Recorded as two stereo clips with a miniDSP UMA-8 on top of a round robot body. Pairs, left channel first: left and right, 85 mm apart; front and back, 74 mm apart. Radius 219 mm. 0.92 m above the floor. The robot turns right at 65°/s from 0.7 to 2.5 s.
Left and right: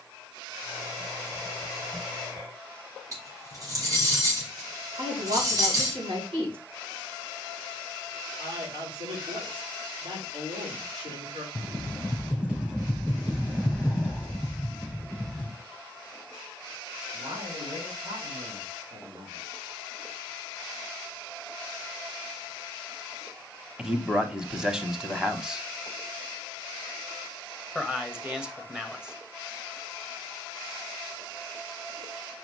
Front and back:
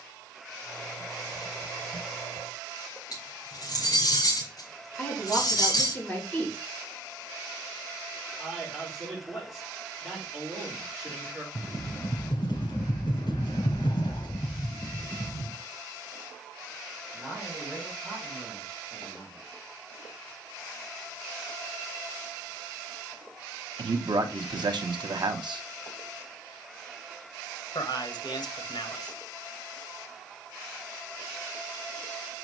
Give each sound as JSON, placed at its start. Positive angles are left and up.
{"t": 3.1, "sound": "cutlery clinking", "azimuth_deg": -40, "distance_m": 2.5}
{"t": 5.0, "sound": "a woman speaking", "azimuth_deg": -75, "distance_m": 3.5}
{"t": 8.4, "sound": "a man speaking", "azimuth_deg": -95, "distance_m": 4.5}
{"t": 11.6, "sound": "a rattle", "azimuth_deg": -10, "distance_m": 2.0}
{"t": 17.1, "sound": "a man speaking", "azimuth_deg": -110, "distance_m": 4.5}
{"t": 23.8, "sound": "a man speaking", "azimuth_deg": -170, "distance_m": 1.2}
{"t": 27.8, "sound": "a man speaking", "azimuth_deg": -10, "distance_m": 1.6}